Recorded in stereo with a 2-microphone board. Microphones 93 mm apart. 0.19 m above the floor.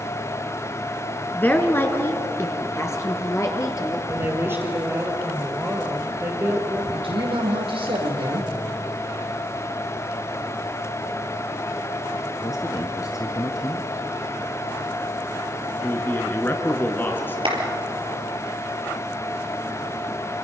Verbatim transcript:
Very likely, if you ask him politely to let When they reach the garage from the water, they do. Do you know how to set a dinner? What's the dangerous tip in a tea? It would be an irreparable loss.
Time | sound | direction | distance
1.3 | a woman speaking | 20° left (ahead or behind) | 2 m
4.1 | a woman speaking | 25° right (ahead or behind) | 4 m
6.9 | a man speaking | 75° right (ahead or behind) | 6 m
12.4 | a man speaking | 35° left (ahead or behind) | 1.6 m
15.8 | a man speaking | 25° left (ahead or behind) | 2.5 m
17.4 | a clap | 70° right (ahead or behind) | 4 m